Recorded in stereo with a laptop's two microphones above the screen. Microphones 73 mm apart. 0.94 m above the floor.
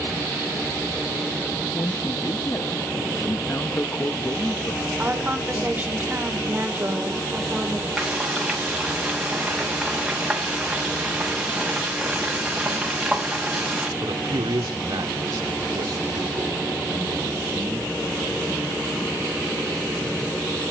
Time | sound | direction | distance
1.7 | a man speaking | 40° left (ahead or behind) | 0.8 m
5.0 | a woman speaking | 25° right (ahead or behind) | 4 m
8.0 | frying | 5° right (ahead or behind) | 6.5 m
14.0 | a man speaking | 65° right (ahead or behind) | 2.0 m